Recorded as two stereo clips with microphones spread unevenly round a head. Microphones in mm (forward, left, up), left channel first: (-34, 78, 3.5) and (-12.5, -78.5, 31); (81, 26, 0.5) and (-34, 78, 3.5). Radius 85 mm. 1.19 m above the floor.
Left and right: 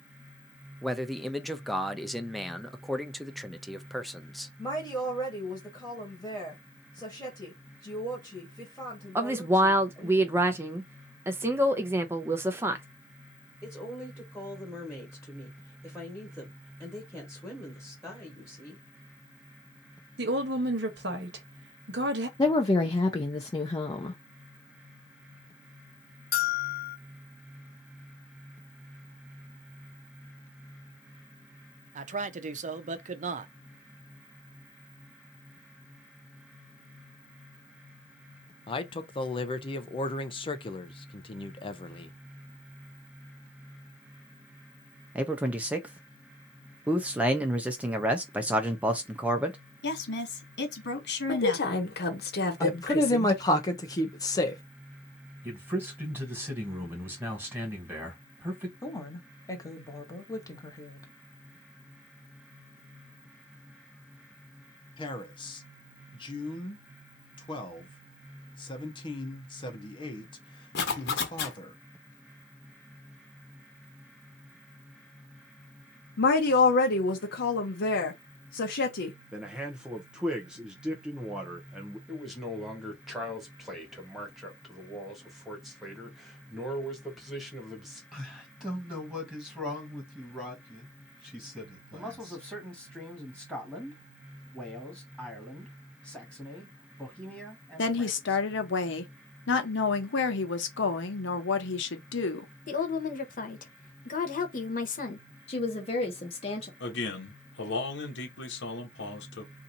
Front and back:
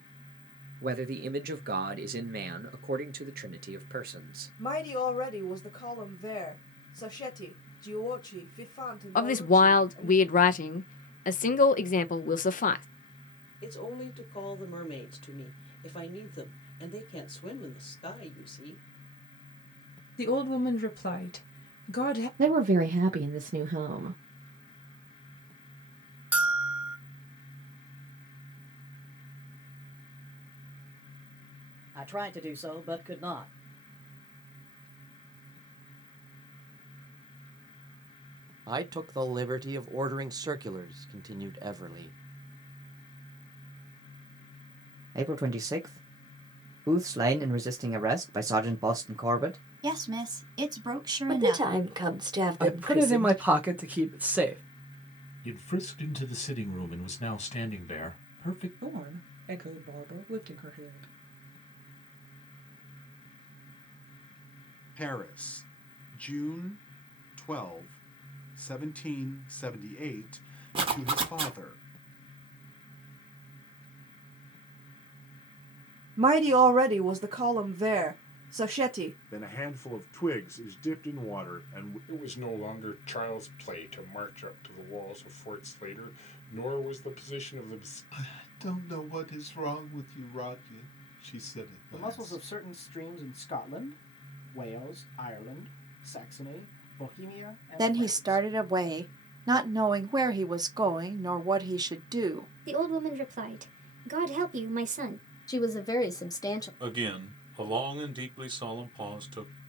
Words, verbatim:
Whether the image of God is in man according to the Trinity of persons. Mighty already was the column there. Of this wild, weird writing, a single example will suffice. It's only to call the mermaids to me, if I need them, and they can't swim in the sky, you see. The old woman replied, God... Ha- they were very happy in this new home. I tried to do so, but could not. I took the liberty of ordering circulars, continued Everly. April twenty-sixth. Booth slain in resisting arrest by Sergeant Boston Corbett. Yes, miss. It's broke sure enough. When the time comes to have them I put prisoned. It in my pocket to keep it safe. He had frisked into the sitting room and was now standing there. Perfect. Thorn, echoed Barbara, lifting her head. Paris, June twelfth, seventeen seventy-eight, to his father. Mighty already was the column there, Sacchetti. Then a handful of twigs is dipped in water, and it was no longer child's play to march up to the walls of Fort Slater, nor was the position of the... I don't know what is wrong with you, Rodya, she said at last. The muscles of certain streams in Scotland, Wales, Ireland, Saxony, Bohemia... And then he started away, not knowing where he was going, nor what he should do. The old woman replied, God help you, my son. She was a very substantial... Again, a long and deeply solemn pause took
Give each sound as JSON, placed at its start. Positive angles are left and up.
{"t": 0.8, "sound": "a man speaking", "azimuth_deg": -175, "distance_m": 0.6}
{"t": 4.6, "sound": "a woman speaking", "azimuth_deg": 25, "distance_m": 1.3}
{"t": 9.2, "sound": "a woman speaking", "azimuth_deg": -5, "distance_m": 0.6}
{"t": 13.6, "sound": "a woman speaking", "azimuth_deg": 10, "distance_m": 1.3}
{"t": 20.2, "sound": "a woman speaking", "azimuth_deg": -55, "distance_m": 1.1}
{"t": 22.4, "sound": "a woman speaking", "azimuth_deg": 155, "distance_m": 0.6}
{"t": 26.3, "sound": "a bell", "azimuth_deg": 80, "distance_m": 1.0}
{"t": 31.9, "sound": "a man speaking", "azimuth_deg": -125, "distance_m": 0.6}
{"t": 38.7, "sound": "a man speaking", "azimuth_deg": 110, "distance_m": 0.6}
{"t": 45.1, "sound": "a man speaking", "azimuth_deg": -175, "distance_m": 0.6}
{"t": 49.8, "sound": "a woman speaking", "azimuth_deg": 95, "distance_m": 1.6}
{"t": 51.3, "sound": "a woman speaking", "azimuth_deg": 100, "distance_m": 1.3}
{"t": 52.6, "sound": "a man speaking", "azimuth_deg": 85, "distance_m": 0.7}
{"t": 55.4, "sound": "a man speaking", "azimuth_deg": 0, "distance_m": 1.6}
{"t": 58.8, "sound": "a woman speaking", "azimuth_deg": 170, "distance_m": 1.2}
{"t": 65.0, "sound": "a man speaking", "azimuth_deg": 55, "distance_m": 0.8}
{"t": 70.8, "sound": "a zipper", "azimuth_deg": 115, "distance_m": 1.1}
{"t": 76.2, "sound": "a woman speaking", "azimuth_deg": 105, "distance_m": 0.8}
{"t": 79.3, "sound": "a man speaking", "azimuth_deg": 15, "distance_m": 0.6}
{"t": 82.1, "sound": "a man speaking", "azimuth_deg": 10, "distance_m": 1.4}
{"t": 88.1, "sound": "a man speaking", "azimuth_deg": 5, "distance_m": 1.5}
{"t": 91.9, "sound": "a man speaking", "azimuth_deg": 5, "distance_m": 1.6}
{"t": 97.8, "sound": "a woman speaking", "azimuth_deg": 95, "distance_m": 1.0}
{"t": 102.7, "sound": "a woman speaking", "azimuth_deg": 135, "distance_m": 1.0}
{"t": 105.5, "sound": "a woman speaking", "azimuth_deg": 40, "distance_m": 0.7}
{"t": 106.8, "sound": "a man speaking", "azimuth_deg": 105, "distance_m": 1.3}